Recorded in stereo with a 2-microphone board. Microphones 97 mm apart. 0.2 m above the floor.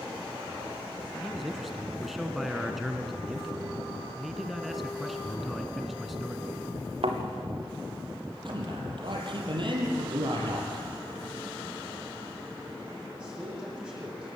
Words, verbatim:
He was interesting. It was shown by our German community. And he did not ask a question until I finished my story. Do I keep an end? Do I not?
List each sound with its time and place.
1.1 s a man speaking: 5° right (ahead or behind), 1.7 m
7.0 s a thud: 65° right (ahead or behind), 3 m
8.4 s a man speaking: 55° right (ahead or behind), 5.5 m
13.2 s a man speaking: 5° right (ahead or behind), 10 m